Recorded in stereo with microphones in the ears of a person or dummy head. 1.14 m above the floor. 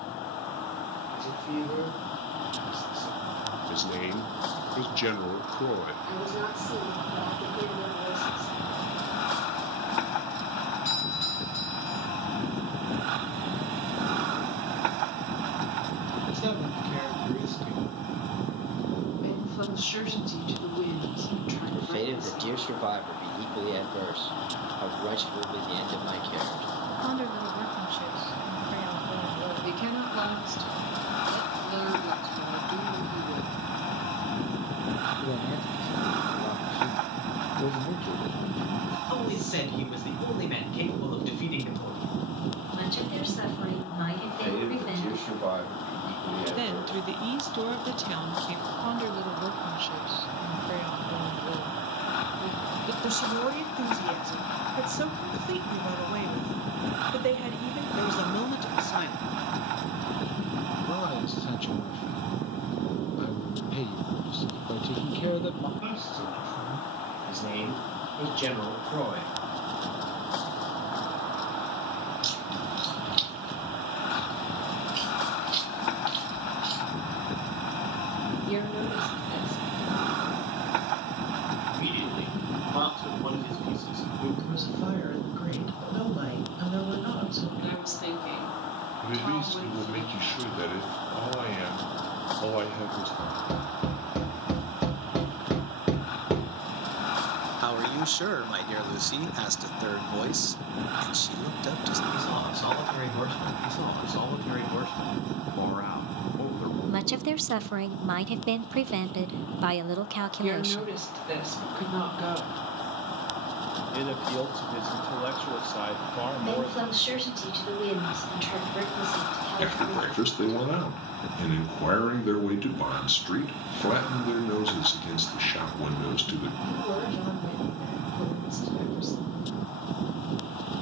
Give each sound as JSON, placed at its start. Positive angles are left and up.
{"t": 1.1, "sound": "a man speaking", "side_deg": 50, "distance_m": 3.5}
{"t": 3.7, "sound": "a man speaking", "side_deg": 60, "distance_m": 0.9}
{"t": 6.0, "sound": "a woman speaking", "side_deg": -15, "distance_m": 5.0}
{"t": 10.8, "sound": "a doorbell", "side_deg": 30, "distance_m": 4.5}
{"t": 16.3, "sound": "a man speaking", "side_deg": -40, "distance_m": 3.5}
{"t": 19.2, "sound": "a woman speaking", "side_deg": 80, "distance_m": 1.8}
{"t": 21.7, "sound": "a man speaking", "side_deg": -35, "distance_m": 1.4}
{"t": 26.9, "sound": "a woman speaking", "side_deg": -35, "distance_m": 1.0}
{"t": 29.6, "sound": "a woman speaking", "side_deg": -75, "distance_m": 1.8}
{"t": 35.2, "sound": "a man speaking", "side_deg": 45, "distance_m": 0.6}
{"t": 38.9, "sound": "a man speaking", "side_deg": 50, "distance_m": 3.5}
{"t": 42.7, "sound": "a woman speaking", "side_deg": 40, "distance_m": 4.0}
{"t": 44.1, "sound": "a man speaking", "side_deg": -20, "distance_m": 4.0}
{"t": 46.6, "sound": "a woman speaking", "side_deg": -35, "distance_m": 0.8}
{"t": 48.7, "sound": "a woman speaking", "side_deg": -45, "distance_m": 0.6}
{"t": 53.0, "sound": "a woman speaking", "side_deg": -50, "distance_m": 1.0}
{"t": 58.0, "sound": "a man speaking", "side_deg": 35, "distance_m": 0.5}
{"t": 60.9, "sound": "a man speaking", "side_deg": 25, "distance_m": 0.6}
{"t": 65.8, "sound": "a man speaking", "side_deg": -30, "distance_m": 4.5}
{"t": 67.3, "sound": "a man speaking", "side_deg": 10, "distance_m": 5.5}
{"t": 72.2, "sound": "chewing", "side_deg": -30, "distance_m": 3.0}
{"t": 78.5, "sound": "a woman speaking", "side_deg": 25, "distance_m": 4.0}
{"t": 81.7, "sound": "a man speaking", "side_deg": -20, "distance_m": 6.0}
{"t": 84.4, "sound": "a woman speaking", "side_deg": -20, "distance_m": 6.5}
{"t": 87.6, "sound": "a woman speaking", "side_deg": 75, "distance_m": 3.0}
{"t": 89.0, "sound": "a man speaking", "side_deg": 5, "distance_m": 2.5}
{"t": 93.2, "sound": "tapping", "side_deg": -5, "distance_m": 4.5}
{"t": 97.6, "sound": "a man speaking", "side_deg": -65, "distance_m": 0.5}
{"t": 102.1, "sound": "a man speaking", "side_deg": 60, "distance_m": 3.0}
{"t": 103.6, "sound": "a man speaking", "side_deg": 60, "distance_m": 1.0}
{"t": 106.9, "sound": "a woman speaking", "side_deg": -75, "distance_m": 0.5}
{"t": 110.4, "sound": "a woman speaking", "side_deg": -10, "distance_m": 4.5}
{"t": 113.9, "sound": "a man speaking", "side_deg": 10, "distance_m": 0.8}
{"t": 116.4, "sound": "a woman speaking", "side_deg": 0, "distance_m": 5.0}
{"t": 119.6, "sound": "a man speaking", "side_deg": 30, "distance_m": 1.6}
{"t": 126.6, "sound": "a woman speaking", "side_deg": 30, "distance_m": 3.5}